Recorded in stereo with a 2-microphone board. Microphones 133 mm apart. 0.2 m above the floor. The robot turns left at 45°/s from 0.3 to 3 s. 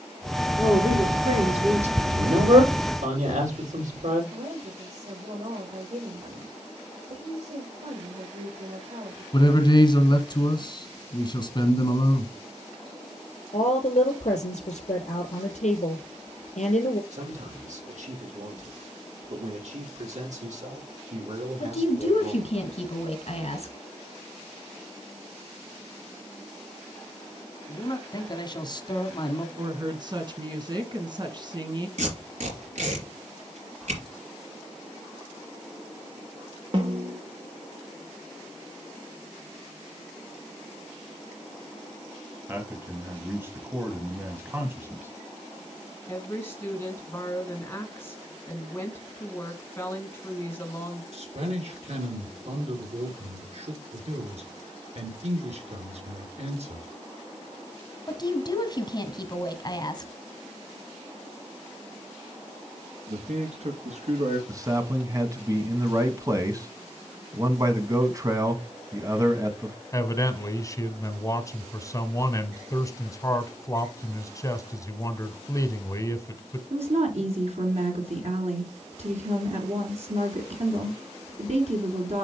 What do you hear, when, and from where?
0.6 s a woman speaking: 20° right, 3.5 m; by 1.9 s 80° right, 3.5 m
2.0 s a man speaking: 45° right, 6.5 m; by 4.2 s 90° right, 6.5 m
4.3 s a woman speaking: 70° right (ahead or behind), 5 m
9.3 s a man speaking: 35° left (ahead or behind), 1.7 m
13.5 s a woman speaking: 70° left (ahead or behind), 4.5 m
17.1 s a man speaking: 80° right, 6 m
21.6 s a woman speaking: 55° left (ahead or behind), 2.5 m
27.7 s a man speaking: 35° left (ahead or behind), 1.2 m
29.6 s a woman speaking: 35° right (ahead or behind), 2 m
32.0 s tape being pulled: 70° right (ahead or behind), 4 m
36.7 s a snare drum: 45° right (ahead or behind), 3 m
42.5 s a man speaking: 20° right (ahead or behind), 1.5 m
46.1 s a woman speaking: 20° left (ahead or behind), 2 m
51.1 s a man speaking: 60° right (ahead or behind), 3 m
58.1 s a woman speaking: 35° left (ahead or behind), 1.3 m
63.1 s a man speaking: 65° right (ahead or behind), 3.5 m
64.5 s a man speaking: 25° right (ahead or behind), 1.4 m
69.9 s a man speaking: 25° left (ahead or behind), 1.1 m
76.7 s a woman speaking: 60° right (ahead or behind), 3.5 m